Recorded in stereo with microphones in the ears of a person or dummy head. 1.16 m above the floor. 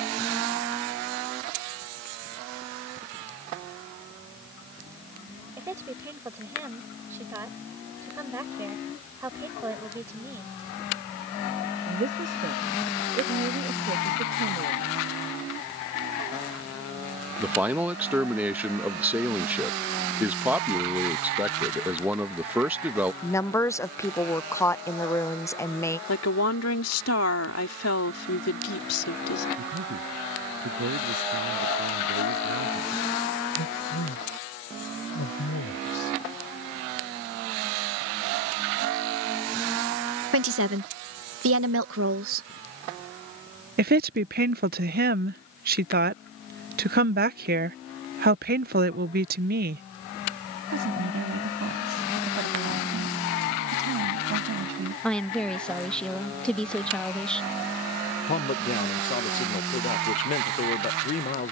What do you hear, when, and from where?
5.6 s a woman speaking: 15° right (ahead or behind)
11.9 s a woman speaking: 40° right (ahead or behind)
17.4 s a man speaking: 10° right (ahead or behind)
23.2 s a woman speaking: 15° left (ahead or behind)
26.1 s a woman speaking: 80° left
29.6 s a man speaking: 70° right (ahead or behind)
33.6 s a man speaking: 90° left
40.3 s a woman speaking: 65° right (ahead or behind)
43.8 s a woman speaking: 45° right (ahead or behind)
50.7 s a woman speaking: 65° right (ahead or behind)
55.0 s a woman speaking: 5° left (ahead or behind)
58.3 s a man speaking: 40° left (ahead or behind)